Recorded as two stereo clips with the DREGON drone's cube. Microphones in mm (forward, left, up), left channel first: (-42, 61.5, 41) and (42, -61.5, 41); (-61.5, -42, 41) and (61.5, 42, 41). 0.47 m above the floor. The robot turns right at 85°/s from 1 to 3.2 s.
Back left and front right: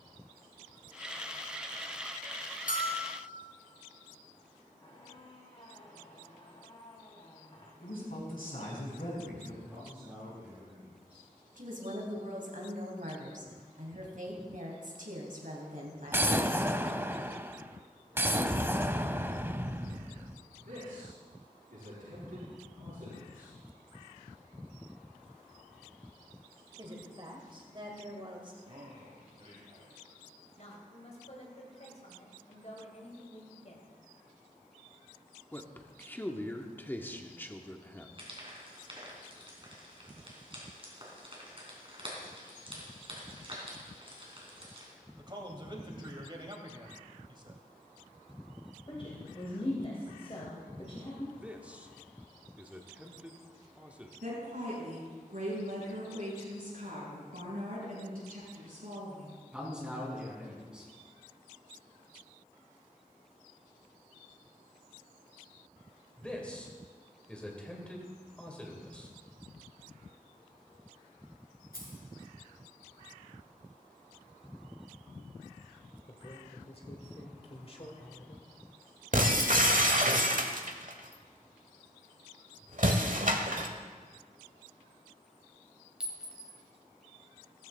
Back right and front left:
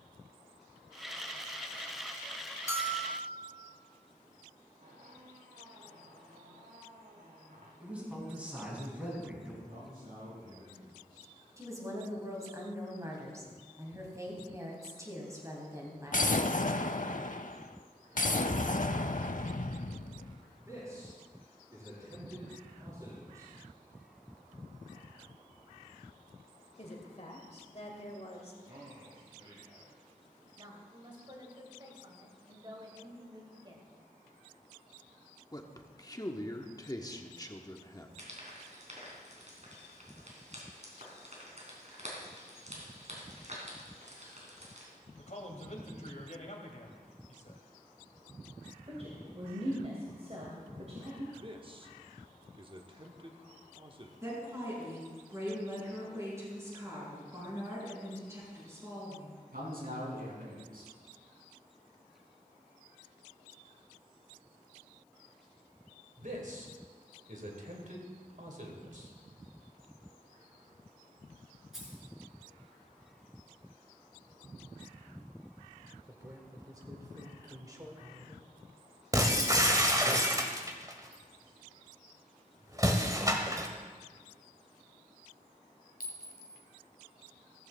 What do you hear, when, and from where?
2.7 s a bell: 105° left, 2.5 m; by 3.4 s 150° left, 2.5 m
4.8 s a squeak: 70° left, 3.5 m
7.8 s a man speaking: 115° left, 4.5 m
9.7 s a man speaking: 25° left, 6.5 m
11.6 s a woman speaking: 35° right, 3 m
16.1 s an explosion: 130° right, 0.5 m
20.6 s a man speaking: 35° right, 7 m
26.8 s a woman speaking: 110° right, 2.5 m
28.6 s a man speaking: 10° right, 3 m
30.5 s a woman speaking: 90° left, 3 m
35.5 s a man speaking: 175° right, 1.0 m
38.2 s frying: 5° right, 3.5 m
45.2 s a man speaking: 110° right, 2 m
48.9 s a woman speaking: 80° left, 2.5 m
51.3 s a man speaking: 20° left, 1.1 m
54.2 s a woman speaking: 35° right, 7 m
59.5 s a man speaking: 30° left, 4.5 m
66.2 s a man speaking: 45° left, 2.5 m
71.7 s keys jangling: 120° left, 4.5 m
76.1 s a man speaking: 95° left, 1.9 m
79.1 s breaking glass: 30° right, 1.2 m
86.0 s a clink: 140° right, 1.8 m